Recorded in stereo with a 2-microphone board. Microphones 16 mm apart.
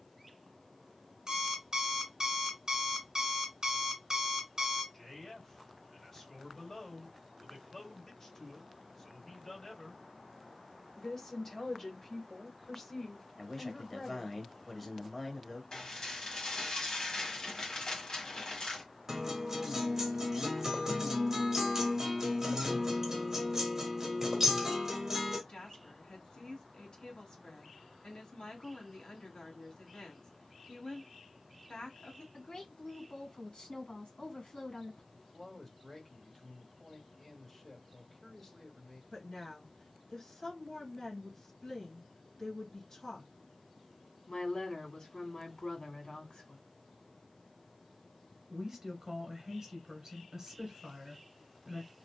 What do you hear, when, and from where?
1.3 s an alarm clock: 35° right (ahead or behind), 1.1 m
4.9 s a man speaking: 30° left (ahead or behind), 1.4 m
11.0 s a woman speaking: 25° left (ahead or behind), 1.0 m
13.4 s a man speaking: 10° left (ahead or behind), 1.1 m
15.7 s dishes clattering: 50° left (ahead or behind), 1.4 m
19.1 s a guitar: 25° right (ahead or behind), 1.3 m
25.5 s a woman speaking: 60° left (ahead or behind), 1.6 m
32.3 s a woman speaking: 60° left (ahead or behind), 2 m
35.1 s a man speaking: 20° left (ahead or behind), 1.1 m
39.1 s a woman speaking: 40° left (ahead or behind), 2 m
44.3 s a woman speaking: 55° left (ahead or behind), 2 m
48.5 s a woman speaking: 30° right (ahead or behind), 1.3 m